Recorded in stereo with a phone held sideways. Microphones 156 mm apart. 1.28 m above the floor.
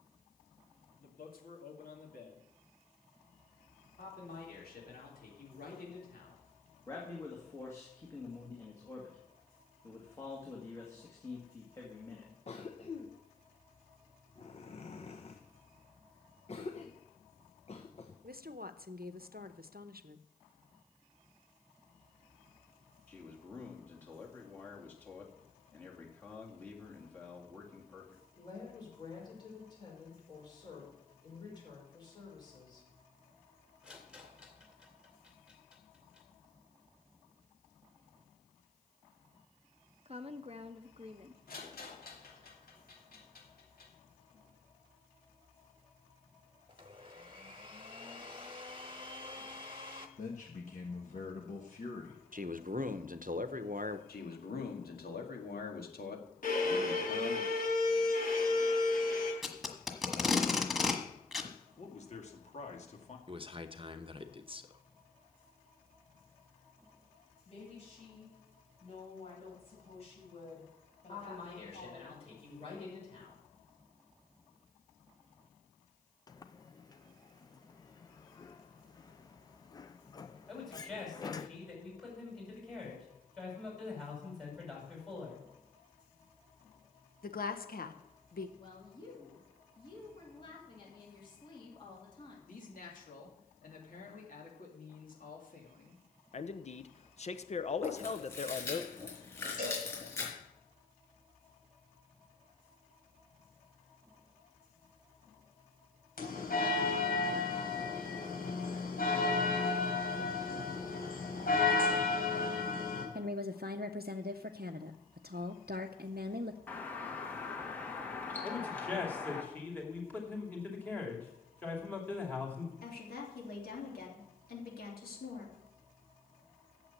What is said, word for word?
The books were open on the bed. Hop in my airship and I'll take you right into town. Gravity were the force keeping the moon in its orbit. It would fall toward the Earth sixteen feet every minute. Mister Watson gave a start of astonishment. She was groomed until every wire was taut and every cog, lever, and valve working perfect. Land was granted to the tenant or servant in return for services. Common ground of agreement. Then she became a veritable fury. She was groomed until every wire. She was groomed until every wire was taut. What was their surprise to find? It was high time that I did so. Maybe she. No, I don't suppose she would. Hop in my airship and I'll take you right into town. I would suggest, said he, that we put them into the carriage, drive them up to the house, and send for Doctor Fuller. The glass cat. Be well, you. You were laughing at me in your sleep all the time. These natural and apparently adequate means all failing. And indeed, Shakespeare always held that there are no... Henry was a fine representative for Canada, a tall, dark, and manly look. I would suggest, said she, that we put him into the carriage, drive him up to the house, and... After that, he lay down again and began to snore.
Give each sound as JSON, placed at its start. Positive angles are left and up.
{"t": 1.0, "sound": "a man speaking", "side_deg": 70, "distance_m": 2.5}
{"t": 4.0, "sound": "a man speaking", "side_deg": 75, "distance_m": 3.5}
{"t": 6.9, "sound": "a man speaking", "side_deg": 20, "distance_m": 2.0}
{"t": 12.5, "sound": "a cough", "side_deg": 40, "distance_m": 0.9}
{"t": 18.2, "sound": "a woman speaking", "side_deg": -75, "distance_m": 0.7}
{"t": 23.1, "sound": "a man speaking", "side_deg": 10, "distance_m": 3.0}
{"t": 28.4, "sound": "a woman speaking", "side_deg": 30, "distance_m": 5.5}
{"t": 33.8, "sound": "a rattle", "side_deg": -5, "distance_m": 2.5}
{"t": 40.0, "sound": "a woman speaking", "side_deg": -40, "distance_m": 0.7}
{"t": 41.5, "sound": "a rattle", "side_deg": 75, "distance_m": 3.5}
{"t": 46.7, "sound": "a blender", "side_deg": -35, "distance_m": 1.2}
{"t": 50.2, "sound": "a man speaking", "side_deg": 55, "distance_m": 1.4}
{"t": 52.3, "sound": "a man speaking", "side_deg": -60, "distance_m": 0.7}
{"t": 54.1, "sound": "a man speaking", "side_deg": 80, "distance_m": 2.0}
{"t": 56.4, "sound": "a violin", "side_deg": 70, "distance_m": 4.5}
{"t": 59.4, "sound": "tape being pulled", "side_deg": 0, "distance_m": 1.4}
{"t": 61.8, "sound": "a man speaking", "side_deg": 45, "distance_m": 1.9}
{"t": 63.3, "sound": "a man speaking", "side_deg": -35, "distance_m": 0.9}
{"t": 67.5, "sound": "a woman speaking", "side_deg": 40, "distance_m": 7.0}
{"t": 71.1, "sound": "a man speaking", "side_deg": 40, "distance_m": 6.0}
{"t": 76.3, "sound": "a sliding door", "side_deg": 25, "distance_m": 0.6}
{"t": 80.5, "sound": "a man speaking", "side_deg": 0, "distance_m": 5.5}
{"t": 87.2, "sound": "a woman speaking", "side_deg": 70, "distance_m": 1.2}
{"t": 88.6, "sound": "a woman speaking", "side_deg": 30, "distance_m": 3.0}
{"t": 92.5, "sound": "a man speaking", "side_deg": 60, "distance_m": 3.0}
{"t": 96.3, "sound": "a man speaking", "side_deg": 45, "distance_m": 0.8}
{"t": 97.8, "sound": "chewing", "side_deg": 15, "distance_m": 5.0}
{"t": 99.6, "sound": "a cowbell", "side_deg": 60, "distance_m": 6.0}
{"t": 106.2, "sound": "a bell", "side_deg": 70, "distance_m": 3.5}
{"t": 113.2, "sound": "a woman speaking", "side_deg": -85, "distance_m": 0.5}
{"t": 116.7, "sound": "a doorbell", "side_deg": 10, "distance_m": 1.6}
{"t": 118.4, "sound": "a man speaking", "side_deg": 10, "distance_m": 2.5}
{"t": 122.8, "sound": "a woman speaking", "side_deg": 80, "distance_m": 3.5}